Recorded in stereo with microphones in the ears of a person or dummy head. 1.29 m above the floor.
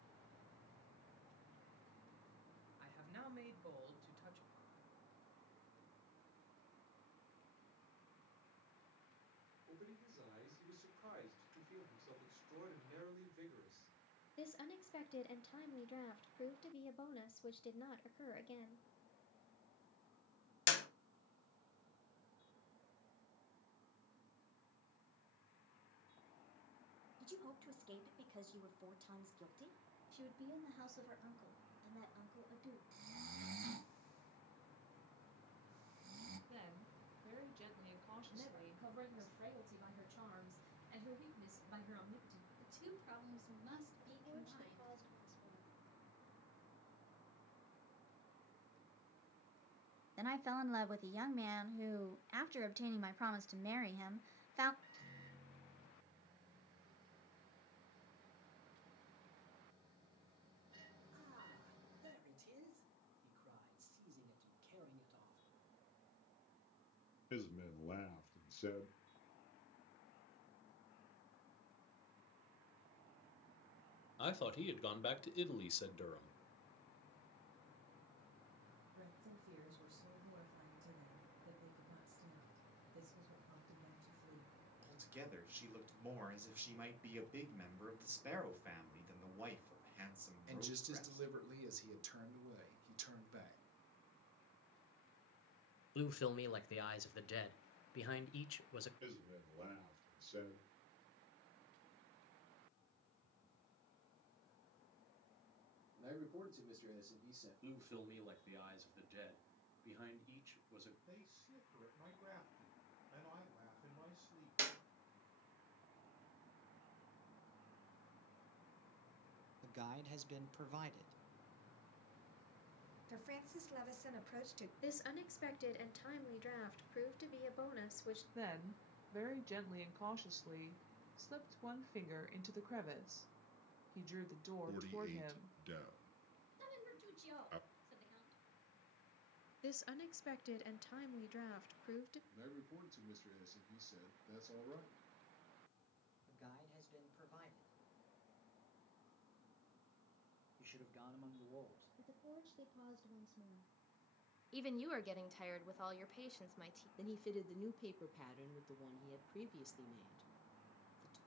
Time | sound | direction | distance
2.8 | a man speaking | 70° right (ahead or behind) | 2.0 m
9.7 | a man speaking | 65° right (ahead or behind) | 3 m
14.4 | a woman speaking | 30° left (ahead or behind) | 0.7 m
20.7 | a clap | 65° left (ahead or behind) | 1.1 m
27.2 | a woman speaking | 25° right (ahead or behind) | 1.3 m
30.1 | a woman speaking | 60° right (ahead or behind) | 3 m
32.9 | snoring | 55° right (ahead or behind) | 1.2 m
36.5 | a woman speaking | 35° right (ahead or behind) | 2.0 m
38.3 | a woman speaking | 70° right (ahead or behind) | 1.5 m
42.6 | a woman speaking | 40° right (ahead or behind) | 4 m
44.0 | a woman speaking | 75° right (ahead or behind) | 4.5 m
50.2 | a woman speaking | 15° right (ahead or behind) | 0.6 m
54.8 | a microwave | 25° right (ahead or behind) | 4 m
61.1 | a man speaking | 65° right (ahead or behind) | 3.5 m
67.3 | a man speaking | 40° left (ahead or behind) | 0.8 m
74.2 | a man speaking | 40° left (ahead or behind) | 1.0 m
79.0 | a woman speaking | 75° right (ahead or behind) | 1.7 m
84.8 | a man speaking | 10° right (ahead or behind) | 2 m
90.5 | a man speaking | 70° right (ahead or behind) | 1.9 m
96.0 | a man speaking | 85° left | 0.8 m
99.0 | a man speaking | 30° right (ahead or behind) | 4 m
106.0 | a man speaking | 25° right (ahead or behind) | 2.5 m
107.6 | a man speaking | 15° right (ahead or behind) | 2 m
111.1 | a man speaking | 25° right (ahead or behind) | 1.6 m
114.6 | a clap | 10° right (ahead or behind) | 1.2 m
119.6 | a man speaking | 40° right (ahead or behind) | 0.6 m
123.1 | a woman speaking | 55° right (ahead or behind) | 1.2 m
124.8 | a woman speaking | 60° left (ahead or behind) | 1.0 m
128.3 | a woman speaking | 15° right (ahead or behind) | 1.1 m
134.7 | a man speaking | 55° right (ahead or behind) | 0.9 m
136.6 | a woman speaking | 40° right (ahead or behind) | 2.5 m
139.6 | a woman speaking | 75° left (ahead or behind) | 0.5 m
142.3 | a man speaking | 15° right (ahead or behind) | 1.6 m
146.3 | a man speaking | 10° left (ahead or behind) | 2.0 m
150.6 | a man speaking | 15° right (ahead or behind) | 1.2 m
152.0 | a woman speaking | 25° right (ahead or behind) | 1.0 m
154.5 | a woman speaking | centre (ahead or behind) | 0.6 m
157.0 | a woman speaking | 5° left (ahead or behind) | 0.5 m